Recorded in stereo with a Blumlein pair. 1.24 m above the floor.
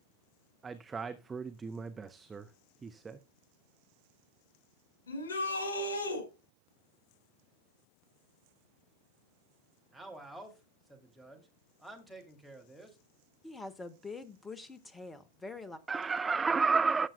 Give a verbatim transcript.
I tried for to do my best, sir, he said. No! Now, Alf, said the judge, I'm taking care of this. He has a big, bushy tail, very loud.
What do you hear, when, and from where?
0.6 s a man speaking: 15° right, 0.7 m
5.1 s a shout: 65° left, 5 m
9.9 s a man speaking: straight ahead, 3 m
13.4 s a woman speaking: 10° left, 1.2 m
15.9 s laughter: 15° right, 0.5 m